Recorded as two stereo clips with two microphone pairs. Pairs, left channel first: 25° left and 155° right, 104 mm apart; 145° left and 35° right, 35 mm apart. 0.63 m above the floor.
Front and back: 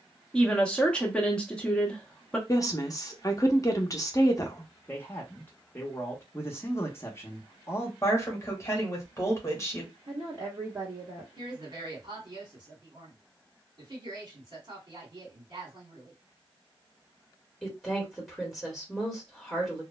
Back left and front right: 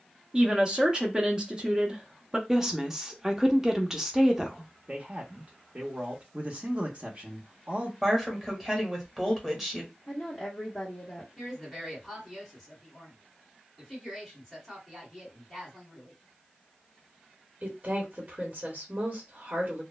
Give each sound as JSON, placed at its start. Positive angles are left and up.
{"t": 0.3, "sound": "a woman speaking", "azimuth_deg": -40, "distance_m": 0.7}
{"t": 2.5, "sound": "a woman speaking", "azimuth_deg": 35, "distance_m": 0.6}
{"t": 4.9, "sound": "a man speaking", "azimuth_deg": -35, "distance_m": 0.6}
{"t": 6.3, "sound": "a man speaking", "azimuth_deg": -20, "distance_m": 0.6}
{"t": 8.0, "sound": "a woman speaking", "azimuth_deg": 40, "distance_m": 1.1}
{"t": 10.1, "sound": "a woman speaking", "azimuth_deg": -145, "distance_m": 1.2}
{"t": 11.4, "sound": "a woman speaking", "azimuth_deg": -135, "distance_m": 1.7}
{"t": 17.6, "sound": "a woman speaking", "azimuth_deg": -60, "distance_m": 1.1}